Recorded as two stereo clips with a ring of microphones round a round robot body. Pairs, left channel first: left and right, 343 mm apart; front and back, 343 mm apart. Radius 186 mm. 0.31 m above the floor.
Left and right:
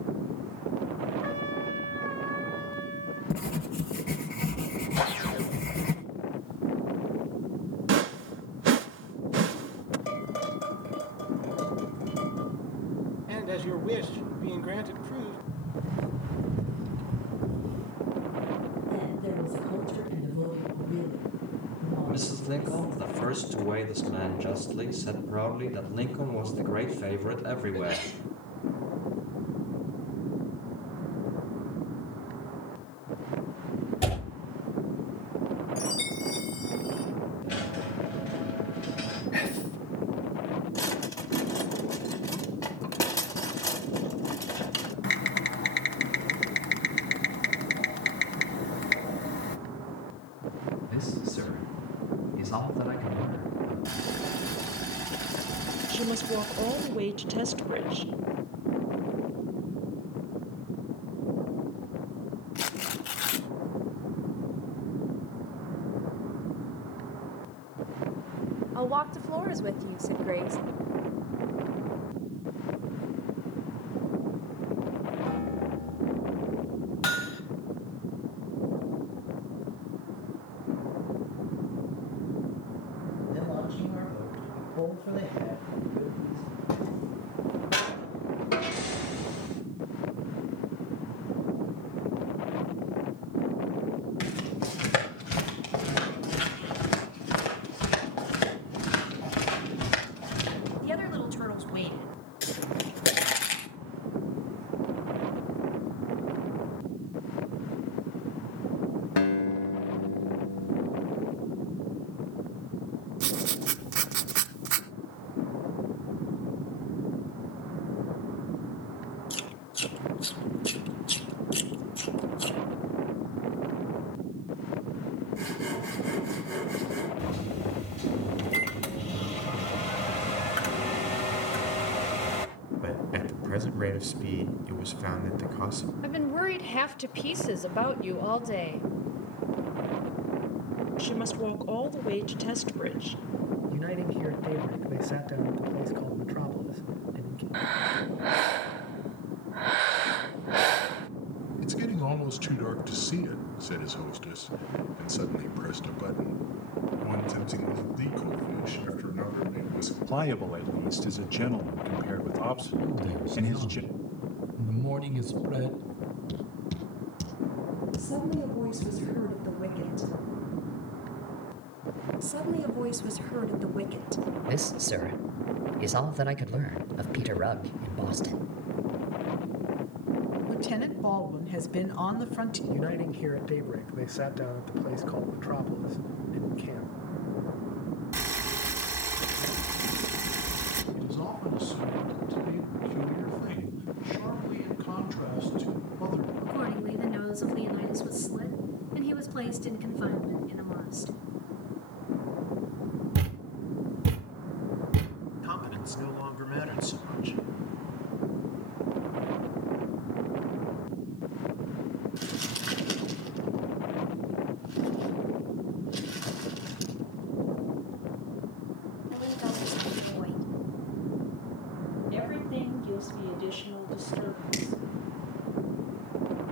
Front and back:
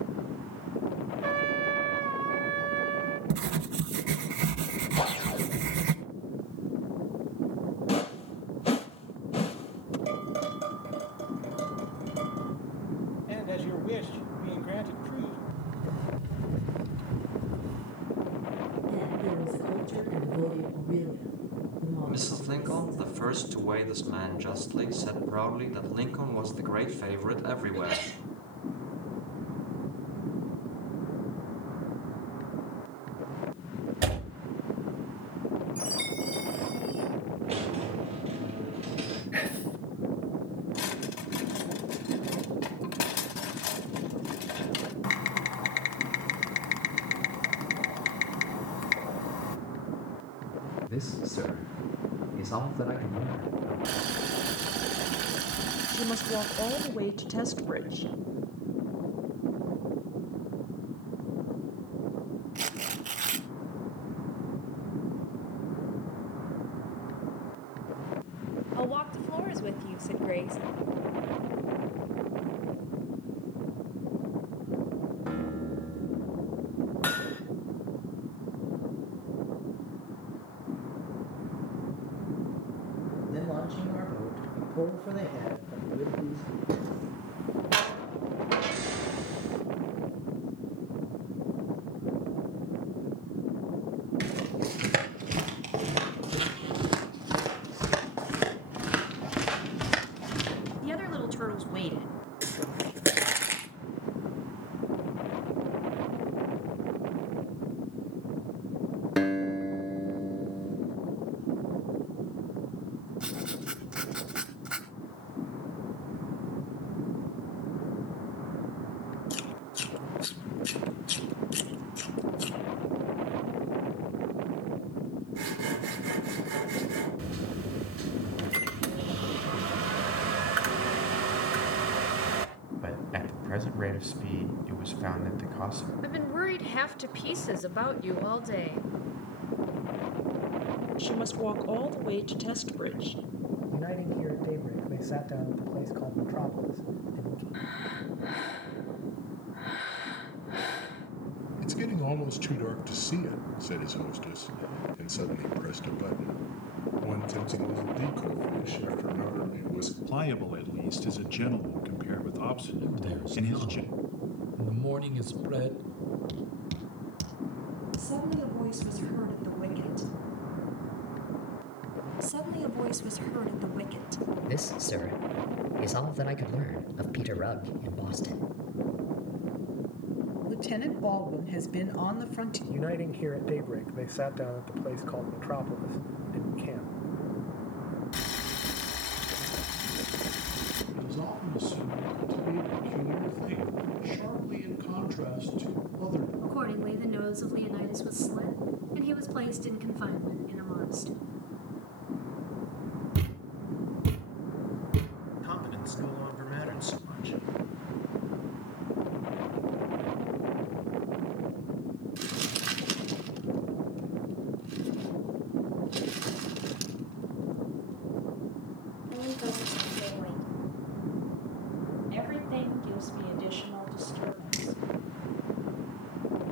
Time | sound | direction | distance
1.2 | a trumpet | 170° left | 2.5 m
3.3 | writing | 160° left | 0.9 m
5.0 | a whoosh | 75° left | 1.5 m
7.9 | a whoosh | 65° right | 0.6 m
10.1 | dishes clattering | 105° left | 9 m
13.3 | a man speaking | 35° right | 1.1 m
15.5 | a sliding door | 160° right | 1.5 m
18.9 | a woman speaking | 125° left | 6.5 m
22.1 | a man speaking | 165° left | 4.5 m
27.7 | a sneeze | 155° left | 7 m
34.0 | a door slam | 165° left | 3.5 m
35.8 | a chime | 95° left | 4 m
37.4 | a squeak | 105° left | 5 m
39.3 | whispering | 95° left | 5 m
40.8 | a drawer | 10° left | 1.5 m
45.0 | typing on a keyboard | 30° left | 1.6 m
50.9 | a man speaking | 80° left | 3.5 m
53.9 | boiling | 170° left | 1.5 m
55.9 | a woman speaking | 65° right | 1.0 m
62.5 | tearing paper | 110° left | 0.5 m
68.8 | a woman speaking | 25° right | 0.9 m
75.3 | a guitar | 90° left | 7.5 m
77.0 | hammering | 85° left | 2 m
83.3 | a man speaking | 90° left | 5 m
86.7 | footsteps | 115° left | 0.8 m
88.7 | an explosion | 125° left | 4 m
94.2 | footsteps | 120° left | 5 m
100.8 | a woman speaking | 90° left | 4 m
102.4 | a pop | 95° left | 2.5 m
109.2 | a guitar | 90° left | 4.5 m
113.2 | writing | 95° right | 0.7 m
119.3 | chewing | 20° left | 1.3 m
125.3 | sawing | 175° left | 3.5 m
127.2 | a microwave | 155° left | 1.4 m
132.8 | a man speaking | 95° right | 1.6 m
136.0 | a woman speaking | 35° left | 1.0 m
141.0 | a woman speaking | 50° left | 1.2 m
143.7 | a man speaking | 75° right | 1.5 m
147.5 | breathing | 65° right | 0.5 m
151.6 | a man speaking | 60° left | 1.7 m
157.0 | a man speaking | 75° left | 5.5 m
160.1 | a man speaking | 10° left | 1.4 m
162.8 | a man speaking | 145° right | 1.5 m
166.3 | tapping | 170° left | 2 m
168.0 | a woman speaking | 155° left | 4.5 m
172.2 | a woman speaking | 140° right | 1.7 m
174.5 | a man speaking | 45° right | 1.3 m
180.5 | a woman speaking | 65° left | 2.0 m
182.7 | a man speaking | 80° left | 1.5 m
188.1 | boiling | 10° right | 1.5 m
190.9 | a man speaking | 115° left | 3.5 m
196.4 | a woman speaking | 140° left | 4 m
203.2 | a thud | 130° right | 0.8 m
205.4 | a man speaking | 50° left | 3 m
212.2 | crumpling | 170° left | 3.5 m
219.1 | a woman speaking | 70° left | 4.5 m
222.1 | a woman speaking | 145° left | 8 m
224.5 | a finger snap | 130° left | 6 m